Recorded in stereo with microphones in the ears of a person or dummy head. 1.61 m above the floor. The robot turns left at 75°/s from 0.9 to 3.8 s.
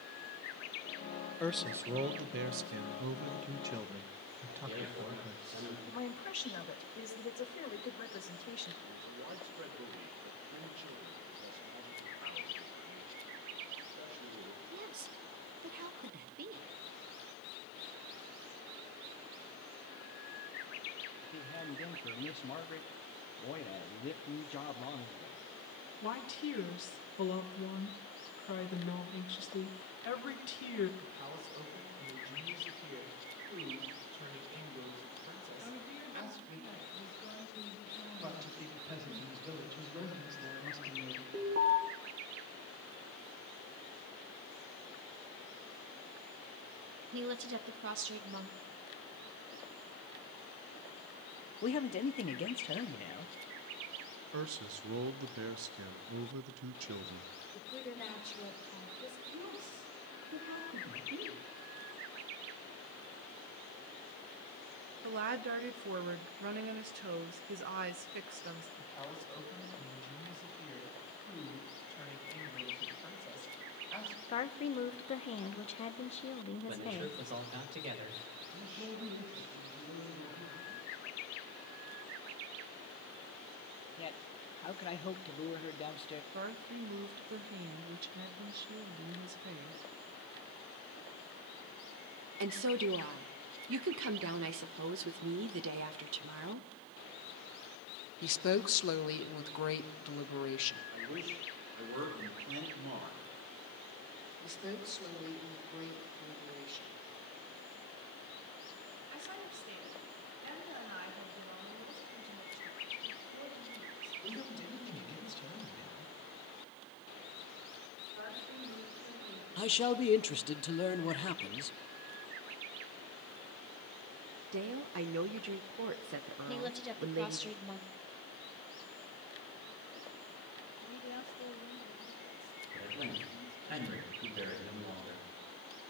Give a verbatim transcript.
Ursus rolled the bearskin over the two children and tucked it for a place. My impression of it is that it's a fairly good representation. Yes, but how could that be? If it hadn't been for Miss Margaret, boy, I'd lifting job long ago. Why tears, beloved one? Cried the gnome anxiously. Every tear. The palace opened and the genius appeared, who, turning angry, princess, asked me. But to feed the peasants in his village, his residence there must be made. He lifted up the prostrate monk. We haven't anything against her, you know. Ursus rolled the bearskin over the two children. The preternatural path was close. But how could it be? The lad darted forward, running on his toes, his eyes fixed on the palace opened and the genius appeared, who, turning angrily to the princess, asked. Garth removed the hand which had been shielding his face. When the troop was all got together, yet, how could I hope to lure her downstairs? Garth removed the hand which had been shielding his face. And so do I. You can come down, I suppose, with me the day after tomorrow. He spoke slowly and with great deliberation. I wish I were in Planet Mars. He spoke slowly and with great deliberation. I saw him stand. Edna and I have been on the most intimate trip for forty years. We don't do anything against her now. I shall be interested to learn what happens. Dale, I know you drink port, said the Earl. He lifted up the prostrate monk. At length, Henry could bear it no longer.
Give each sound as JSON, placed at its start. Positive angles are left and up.
{"t": 1.4, "sound": "a man speaking", "azimuth_deg": 15, "distance_m": 0.8}
{"t": 4.5, "sound": "a man speaking", "side_deg": -80, "distance_m": 4.0}
{"t": 5.9, "sound": "a woman speaking", "side_deg": 40, "distance_m": 1.6}
{"t": 8.8, "sound": "a man speaking", "side_deg": -75, "distance_m": 1.6}
{"t": 14.7, "sound": "a woman speaking", "side_deg": -50, "distance_m": 1.0}
{"t": 21.2, "sound": "a man speaking", "side_deg": 30, "distance_m": 0.5}
{"t": 26.0, "sound": "a woman speaking", "side_deg": 70, "distance_m": 1.1}
{"t": 31.0, "sound": "a man speaking", "side_deg": -45, "distance_m": 5.0}
{"t": 35.6, "sound": "a woman speaking", "side_deg": -15, "distance_m": 4.0}
{"t": 38.2, "sound": "a man speaking", "side_deg": -25, "distance_m": 4.5}
{"t": 41.3, "sound": "an alarm", "side_deg": -60, "distance_m": 2.0}
{"t": 47.1, "sound": "a woman speaking", "side_deg": -70, "distance_m": 1.0}
{"t": 51.6, "sound": "a man speaking", "side_deg": 30, "distance_m": 0.5}
{"t": 54.3, "sound": "a man speaking", "side_deg": -80, "distance_m": 0.6}
{"t": 57.5, "sound": "a woman speaking", "side_deg": 10, "distance_m": 3.0}
{"t": 59.3, "sound": "a woman speaking", "side_deg": -70, "distance_m": 3.0}
{"t": 65.0, "sound": "a woman speaking", "side_deg": -50, "distance_m": 0.6}
{"t": 68.8, "sound": "a man speaking", "side_deg": 10, "distance_m": 8.0}
{"t": 74.3, "sound": "a woman speaking", "side_deg": 35, "distance_m": 0.7}
{"t": 76.7, "sound": "a man speaking", "side_deg": -45, "distance_m": 2.0}
{"t": 78.5, "sound": "a man speaking", "side_deg": -75, "distance_m": 7.0}
{"t": 84.0, "sound": "a man speaking", "side_deg": 30, "distance_m": 0.6}
{"t": 86.3, "sound": "a woman speaking", "side_deg": -50, "distance_m": 0.8}
{"t": 92.4, "sound": "a woman speaking", "side_deg": -75, "distance_m": 0.8}
{"t": 98.2, "sound": "a woman speaking", "side_deg": 75, "distance_m": 0.8}
{"t": 100.9, "sound": "a man speaking", "side_deg": -80, "distance_m": 5.5}
{"t": 104.4, "sound": "a woman speaking", "side_deg": -25, "distance_m": 5.5}
{"t": 109.1, "sound": "a woman speaking", "side_deg": -75, "distance_m": 6.0}
{"t": 114.2, "sound": "a man speaking", "side_deg": 25, "distance_m": 4.5}
{"t": 118.1, "sound": "a woman speaking", "side_deg": -90, "distance_m": 5.5}
{"t": 119.6, "sound": "a man speaking", "side_deg": 35, "distance_m": 0.6}
{"t": 124.5, "sound": "a woman speaking", "side_deg": -65, "distance_m": 0.5}
{"t": 126.5, "sound": "a woman speaking", "side_deg": 0, "distance_m": 0.9}
{"t": 130.8, "sound": "a woman speaking", "side_deg": 75, "distance_m": 2.0}
{"t": 132.7, "sound": "a man speaking", "side_deg": -50, "distance_m": 7.5}